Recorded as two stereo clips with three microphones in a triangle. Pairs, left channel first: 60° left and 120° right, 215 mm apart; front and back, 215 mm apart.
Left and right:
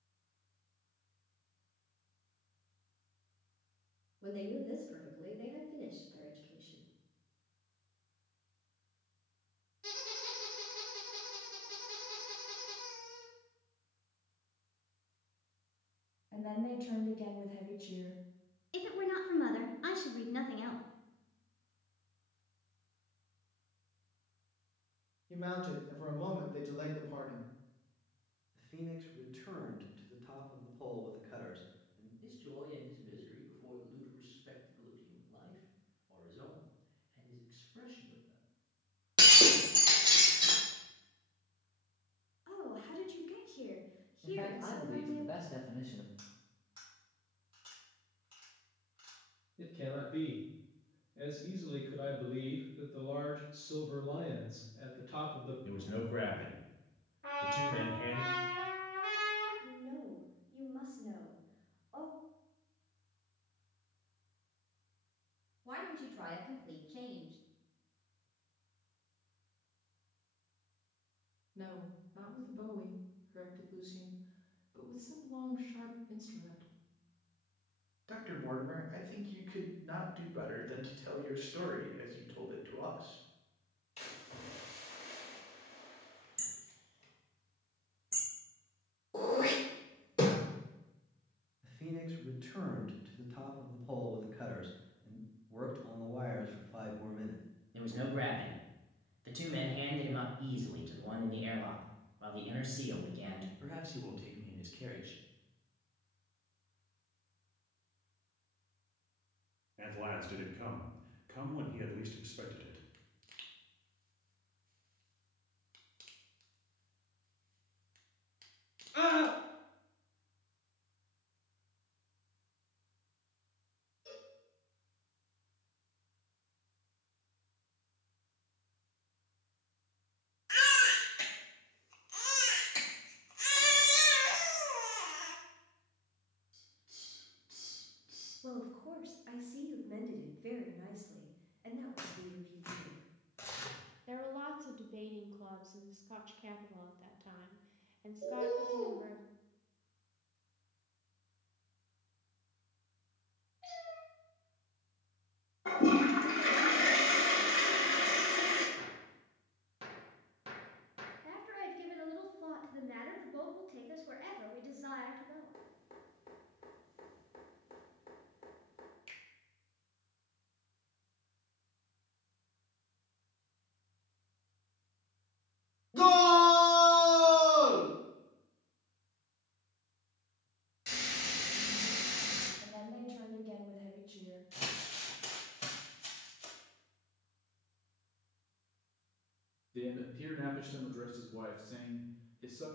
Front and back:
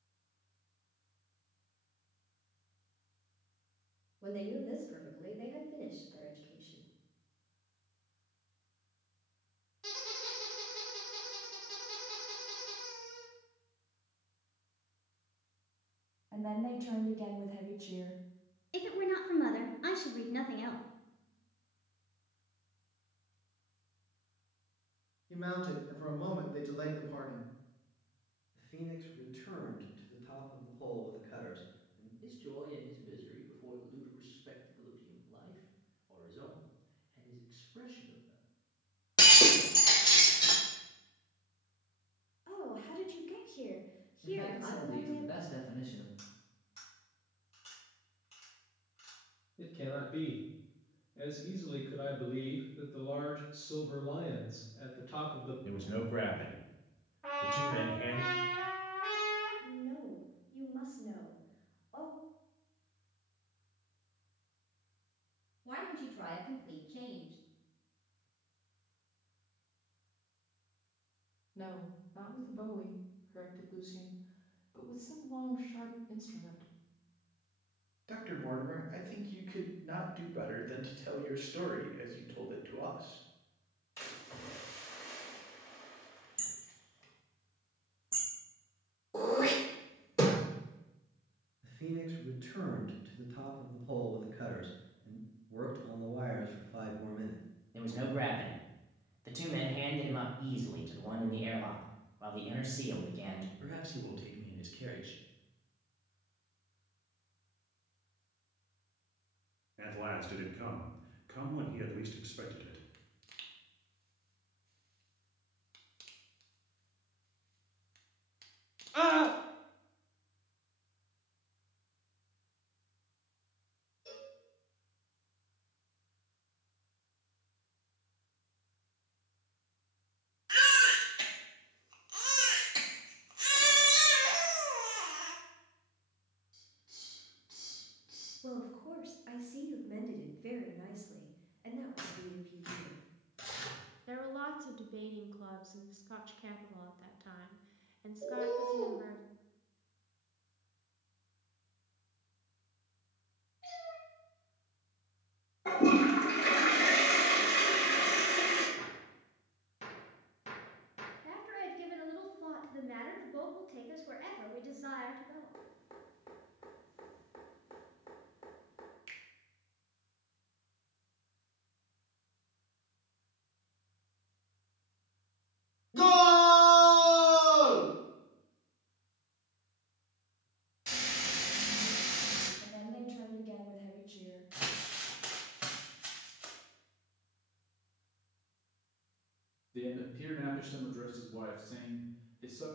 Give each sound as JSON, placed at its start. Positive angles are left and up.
{"t": 4.2, "sound": "a woman speaking", "azimuth_deg": -105, "distance_m": 1.8}
{"t": 9.8, "sound": "a squeak", "azimuth_deg": -85, "distance_m": 2.5}
{"t": 16.3, "sound": "a woman speaking", "azimuth_deg": 105, "distance_m": 0.8}
{"t": 18.7, "sound": "a woman speaking", "azimuth_deg": 45, "distance_m": 0.6}
{"t": 25.3, "sound": "a man speaking", "azimuth_deg": 5, "distance_m": 1.1}
{"t": 28.6, "sound": "a man speaking", "azimuth_deg": -30, "distance_m": 1.3}
{"t": 32.2, "sound": "a man speaking", "azimuth_deg": -115, "distance_m": 1.9}
{"t": 39.2, "sound": "breaking glass", "azimuth_deg": -60, "distance_m": 0.9}
{"t": 42.5, "sound": "a woman speaking", "azimuth_deg": 55, "distance_m": 0.8}
{"t": 44.2, "sound": "a man speaking", "azimuth_deg": -15, "distance_m": 0.7}
{"t": 46.2, "sound": "cutlery clinking", "azimuth_deg": -55, "distance_m": 1.7}
{"t": 49.6, "sound": "a man speaking", "azimuth_deg": -80, "distance_m": 1.4}
{"t": 55.6, "sound": "a man speaking", "azimuth_deg": 35, "distance_m": 1.2}
{"t": 57.2, "sound": "a trumpet", "azimuth_deg": -90, "distance_m": 1.6}
{"t": 59.6, "sound": "a woman speaking", "azimuth_deg": -50, "distance_m": 1.7}
{"t": 65.7, "sound": "a woman speaking", "azimuth_deg": -50, "distance_m": 2.5}
{"t": 71.5, "sound": "a woman speaking", "azimuth_deg": -90, "distance_m": 2.0}
{"t": 78.1, "sound": "a man speaking", "azimuth_deg": -135, "distance_m": 1.1}
{"t": 84.0, "sound": "a splash", "azimuth_deg": 65, "distance_m": 1.1}
{"t": 86.4, "sound": "hammering", "azimuth_deg": -125, "distance_m": 1.0}
{"t": 89.1, "sound": "throat clearing", "azimuth_deg": 45, "distance_m": 1.3}
{"t": 91.6, "sound": "a man speaking", "azimuth_deg": 155, "distance_m": 1.1}
{"t": 97.7, "sound": "a man speaking", "azimuth_deg": -105, "distance_m": 1.1}
{"t": 103.6, "sound": "a man speaking", "azimuth_deg": 165, "distance_m": 0.9}
{"t": 109.8, "sound": "a man speaking", "azimuth_deg": -160, "distance_m": 0.9}
{"t": 112.9, "sound": "a pop", "azimuth_deg": -155, "distance_m": 0.6}
{"t": 118.9, "sound": "a scream", "azimuth_deg": 90, "distance_m": 0.8}
{"t": 124.0, "sound": "a cowbell", "azimuth_deg": -65, "distance_m": 2.0}
{"t": 130.5, "sound": "a baby crying", "azimuth_deg": 120, "distance_m": 0.7}
{"t": 136.5, "sound": "a hiss", "azimuth_deg": -110, "distance_m": 1.3}
{"t": 138.4, "sound": "a woman speaking", "azimuth_deg": -150, "distance_m": 0.9}
{"t": 142.0, "sound": "tearing paper", "azimuth_deg": -20, "distance_m": 0.7}
{"t": 144.1, "sound": "a woman speaking", "azimuth_deg": -170, "distance_m": 0.5}
{"t": 148.2, "sound": "a bird", "azimuth_deg": -110, "distance_m": 1.0}
{"t": 153.6, "sound": "a cat meowing", "azimuth_deg": -35, "distance_m": 1.9}
{"t": 155.7, "sound": "a toilet flushing", "azimuth_deg": 40, "distance_m": 0.8}
{"t": 158.8, "sound": "a gunshot", "azimuth_deg": -55, "distance_m": 0.8}
{"t": 161.2, "sound": "a woman speaking", "azimuth_deg": -150, "distance_m": 0.8}
{"t": 165.5, "sound": "dripping", "azimuth_deg": 35, "distance_m": 1.4}
{"t": 169.1, "sound": "a finger snap", "azimuth_deg": 180, "distance_m": 0.8}
{"t": 175.9, "sound": "a shout", "azimuth_deg": -25, "distance_m": 1.3}
{"t": 180.9, "sound": "frying", "azimuth_deg": 45, "distance_m": 1.3}
{"t": 182.6, "sound": "a woman speaking", "azimuth_deg": -50, "distance_m": 1.6}
{"t": 184.5, "sound": "crumpling", "azimuth_deg": 100, "distance_m": 0.9}
{"t": 189.7, "sound": "a man speaking", "azimuth_deg": -105, "distance_m": 2.0}